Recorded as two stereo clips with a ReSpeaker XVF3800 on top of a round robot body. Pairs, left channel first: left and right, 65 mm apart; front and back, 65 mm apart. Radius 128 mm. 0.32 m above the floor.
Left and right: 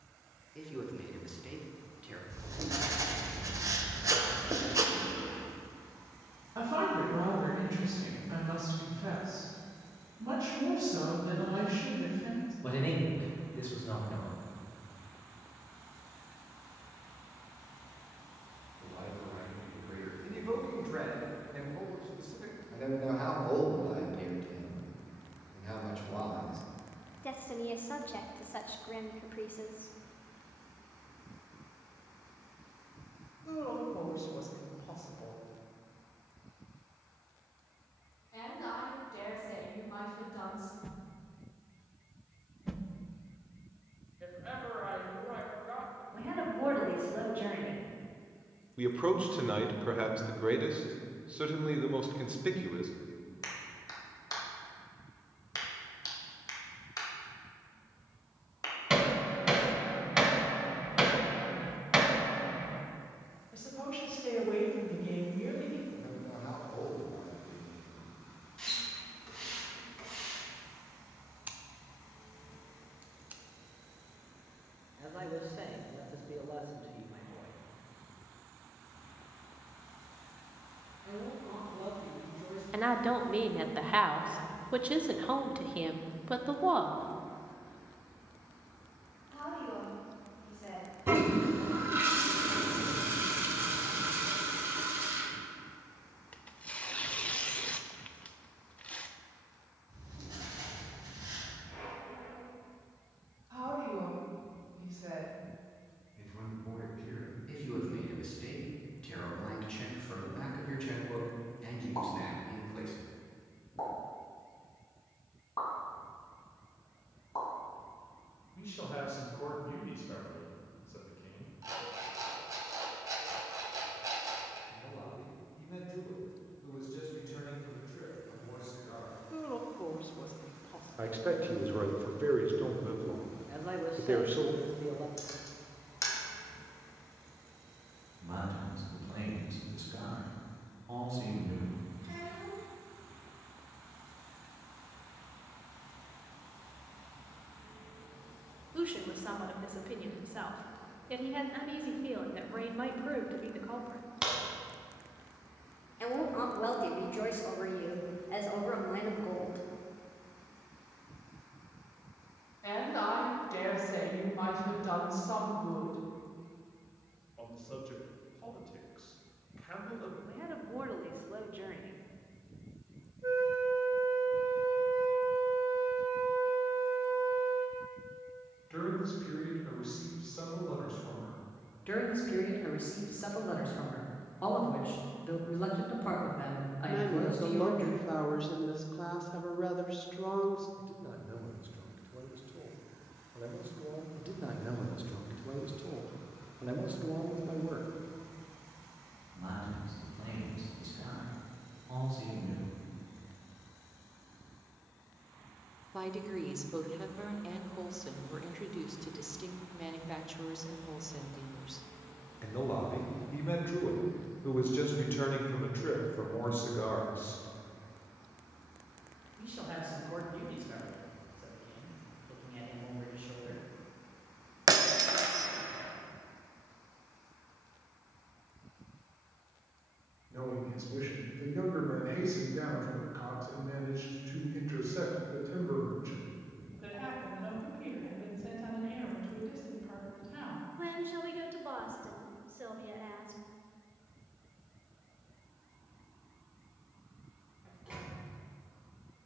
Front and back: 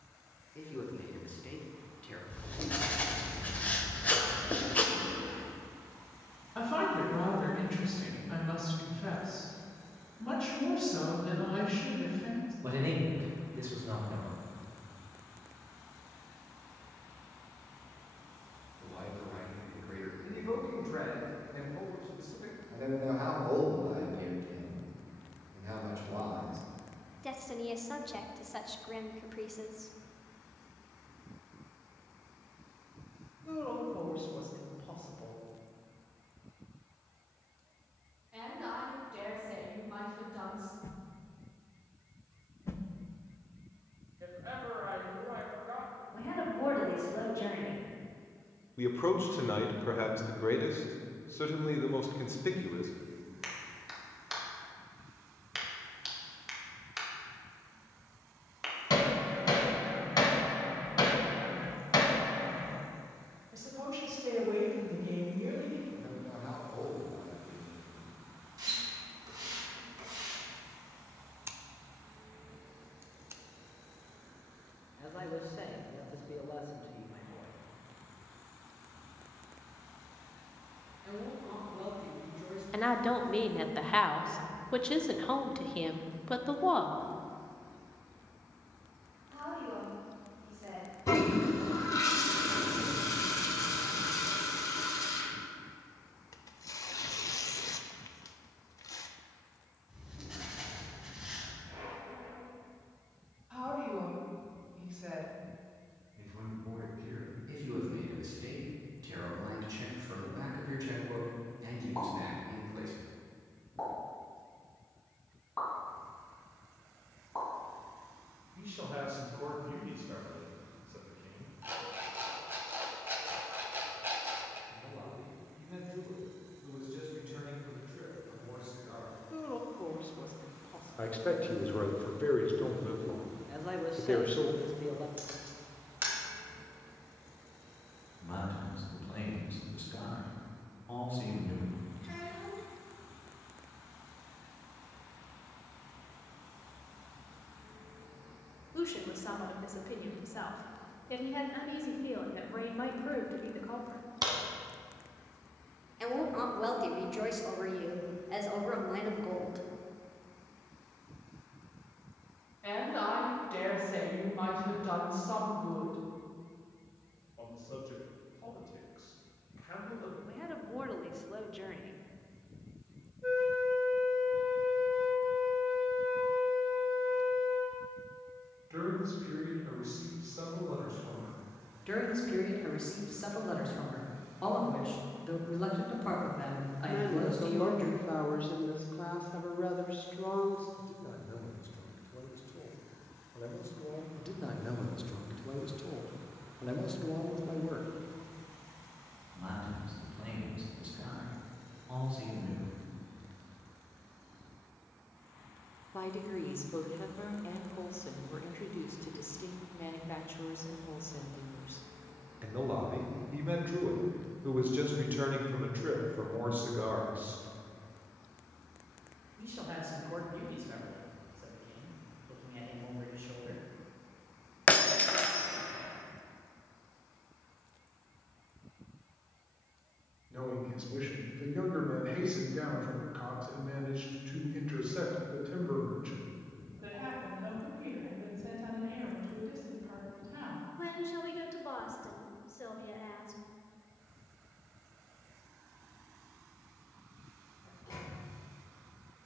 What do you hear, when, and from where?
0.6 s a man speaking: 10° left, 1.7 m; by 2.2 s 55° right, 1.6 m
2.3 s writing: 65° right, 1.3 m
6.5 s a woman speaking: 70° right, 3.5 m
12.6 s a man speaking: 145° left, 2.5 m
18.8 s a man speaking: 80° right, 3.5 m
20.2 s a man speaking: 15° right, 3 m
22.7 s a man speaking: 170° left, 2.5 m
27.2 s a woman speaking: 85° left, 0.9 m
33.5 s a woman speaking: 65° left, 1.9 m
38.3 s a woman speaking: 110° left, 3.5 m
40.8 s a whoosh: 5° left, 0.7 m
44.2 s a woman speaking: 165° right, 2.5 m
46.1 s a woman speaking: 30° right, 3 m
48.8 s a man speaking: 25° right, 1.3 m
53.4 s a clap: 95° left, 1.8 m
58.9 s hammering: 10° right, 1.9 m
63.5 s a woman speaking: 160° left, 2.5 m
65.9 s a man speaking: 75° left, 2 m
68.6 s a splash: 170° left, 2.0 m
71.5 s scissors: 145° right, 0.9 m
75.0 s a man speaking: 40° right, 1.7 m
81.0 s a woman speaking: 105° right, 2.5 m
82.7 s a woman speaking: 50° right, 0.9 m
89.3 s a woman speaking: 160° left, 2.5 m
91.1 s a toilet flushing: 35° right, 1.3 m
96.3 s tearing paper: 20° left, 0.6 m
99.9 s writing: 100° right, 2.5 m
101.6 s a squeak: 155° left, 3 m
103.5 s a woman speaking: 105° right, 3 m
106.2 s a man speaking: straight behind, 2.5 m
107.5 s a man speaking: 165° left, 2.5 m
112.0 s a pop: 70° left, 2.5 m
118.5 s a man speaking: 135° left, 1.8 m
121.6 s an alarm clock: 125° right, 1.5 m
124.7 s a man speaking: 115° left, 3 m
129.3 s a woman speaking: 45° left, 1.2 m
131.0 s a man speaking: 50° right, 1.3 m
133.5 s a man speaking: 100° right, 1.0 m
135.2 s a camera shutter: 125° left, 1.4 m
138.2 s a man speaking: 55° right, 3 m
142.0 s a child speaking: 75° right, 3.5 m
148.7 s a woman speaking: 25° right, 1.4 m
154.2 s a crack: 165° right, 1.3 m
156.0 s a woman speaking: 90° left, 1.5 m
162.6 s a woman speaking: 60° left, 2.5 m
167.4 s a man speaking: 10° left, 2.5 m
170.2 s a woman speaking: 85° right, 1.1 m
173.2 s a flute: 100° right, 2 m
178.7 s a man speaking: 170° left, 3 m
181.9 s a man speaking: 60° left, 1.5 m
186.9 s a woman speaking: 20° left, 0.9 m
190.8 s a man speaking: 35° right, 1.3 m
194.2 s a man speaking: 65° right, 1.3 m
199.3 s a man speaking: 110° right, 3 m
205.9 s a woman speaking: 10° right, 1.1 m
212.4 s a man speaking: 130° left, 1.4 m
219.4 s a man speaking: 145° right, 1.9 m
224.7 s breaking glass: 65° right, 0.9 m
230.3 s a man speaking: 110° right, 2.5 m
236.8 s a woman speaking: 170° right, 3 m
240.8 s a woman speaking: 40° right, 1.4 m
247.7 s a microwave: 15° right, 3.5 m